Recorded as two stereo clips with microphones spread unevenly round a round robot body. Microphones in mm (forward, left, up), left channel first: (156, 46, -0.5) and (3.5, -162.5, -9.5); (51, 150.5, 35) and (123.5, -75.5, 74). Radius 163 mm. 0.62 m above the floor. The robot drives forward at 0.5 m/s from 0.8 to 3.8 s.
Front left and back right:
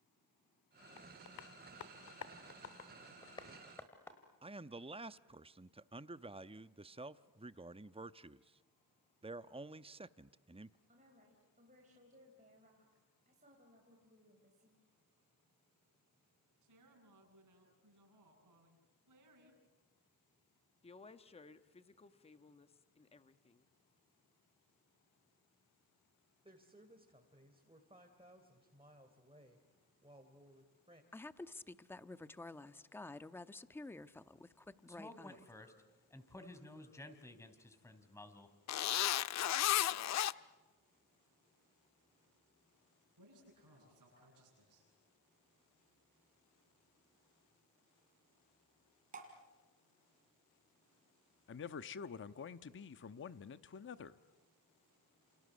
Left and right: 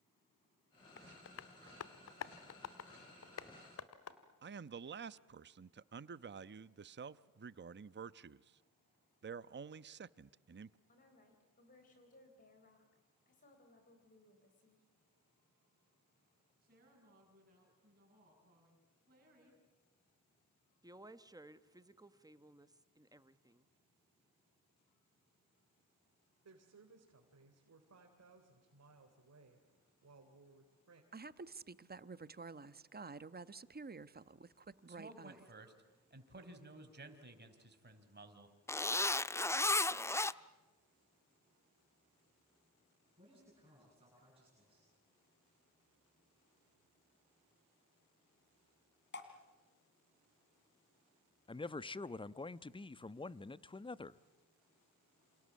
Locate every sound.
1.0 s tapping: 70° left, 1.1 m; by 4.2 s 135° left, 1.4 m
4.4 s a man speaking: 75° right, 0.7 m
10.9 s a woman speaking: 165° left, 3.5 m
16.6 s a woman speaking: 135° right, 7.5 m
20.8 s a woman speaking: 5° left, 1.3 m
26.4 s a woman speaking: 60° right, 3 m
31.1 s a woman speaking: 25° right, 1.0 m
34.9 s a man speaking: 25° right, 3.5 m
38.7 s a zipper: 30° left, 0.7 m
43.2 s a man speaking: 145° right, 9.5 m
49.1 s dripping: 165° left, 1.9 m
51.5 s a man speaking: 60° left, 0.8 m